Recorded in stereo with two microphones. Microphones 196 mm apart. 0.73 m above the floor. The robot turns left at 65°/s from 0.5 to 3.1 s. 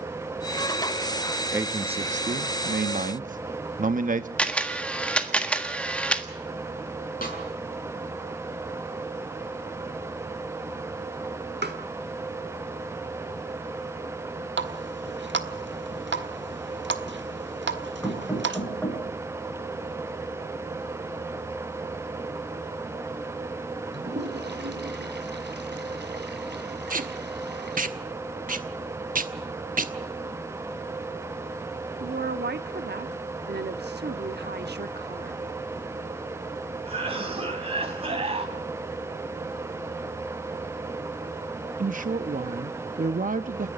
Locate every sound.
1.5 s a man speaking: 15° right, 0.9 m; by 4.3 s 115° right, 0.9 m
4.4 s a camera shutter: 5° left (ahead or behind), 1.5 m
7.2 s a snare drum: 50° left (ahead or behind), 7 m
11.6 s tapping: 60° right (ahead or behind), 1.6 m
14.6 s a running tap: 70° right (ahead or behind), 1.2 m
18.0 s knocking: 10° left (ahead or behind), 10 m
23.9 s a toilet flushing: 65° right (ahead or behind), 2.5 m
26.9 s tape being pulled: 45° right (ahead or behind), 1.1 m
32.0 s a woman speaking: 60° right (ahead or behind), 1.1 m
36.9 s a cough: 30° right (ahead or behind), 4 m
41.8 s a woman speaking: 45° right (ahead or behind), 0.7 m